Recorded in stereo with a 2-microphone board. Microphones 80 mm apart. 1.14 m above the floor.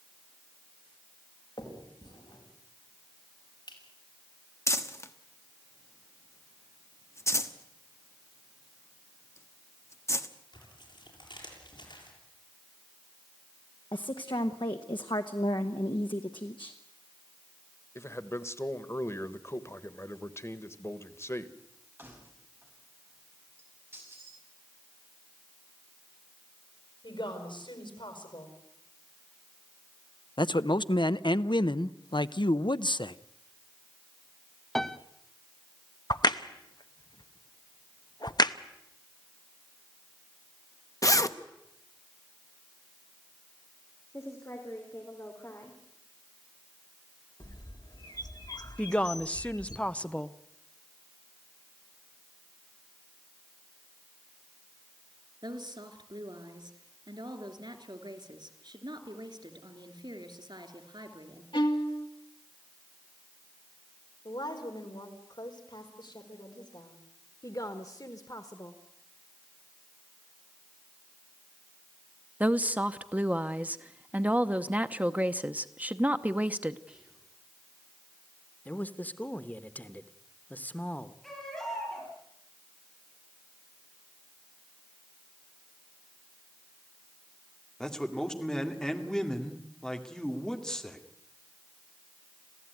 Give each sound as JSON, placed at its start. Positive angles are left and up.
{"t": 1.6, "sound": "a finger snap", "side_deg": 70, "distance_m": 5.5}
{"t": 4.7, "sound": "crumpling", "side_deg": 35, "distance_m": 1.1}
{"t": 10.5, "sound": "tearing paper", "side_deg": 75, "distance_m": 7.5}
{"t": 13.9, "sound": "a woman speaking", "side_deg": 80, "distance_m": 1.1}
{"t": 17.9, "sound": "a man speaking", "side_deg": 35, "distance_m": 1.3}
{"t": 22.0, "sound": "keys jangling", "side_deg": -30, "distance_m": 5.5}
{"t": 27.0, "sound": "a woman speaking", "side_deg": 85, "distance_m": 6.0}
{"t": 30.4, "sound": "a man speaking", "side_deg": 70, "distance_m": 0.6}
{"t": 34.8, "sound": "a piano", "side_deg": 5, "distance_m": 1.0}
{"t": 36.1, "sound": "a crack", "side_deg": 60, "distance_m": 0.8}
{"t": 41.0, "sound": "a zipper", "side_deg": 45, "distance_m": 0.8}
{"t": 44.1, "sound": "a woman speaking", "side_deg": 35, "distance_m": 3.0}
{"t": 47.4, "sound": "a bird", "side_deg": 60, "distance_m": 1.3}
{"t": 48.8, "sound": "a woman speaking", "side_deg": 15, "distance_m": 0.8}
{"t": 55.4, "sound": "a woman speaking", "side_deg": -65, "distance_m": 3.0}
{"t": 61.5, "sound": "a violin", "side_deg": 75, "distance_m": 2.0}
{"t": 64.2, "sound": "a woman speaking", "side_deg": 70, "distance_m": 4.5}
{"t": 67.4, "sound": "a woman speaking", "side_deg": 45, "distance_m": 1.4}
{"t": 72.4, "sound": "a woman speaking", "side_deg": -20, "distance_m": 0.8}
{"t": 76.9, "sound": "whispering", "side_deg": -15, "distance_m": 8.5}
{"t": 78.7, "sound": "a man speaking", "side_deg": 20, "distance_m": 1.0}
{"t": 81.2, "sound": "a baby crying", "side_deg": 5, "distance_m": 10.0}
{"t": 87.8, "sound": "a man speaking", "side_deg": 10, "distance_m": 2.5}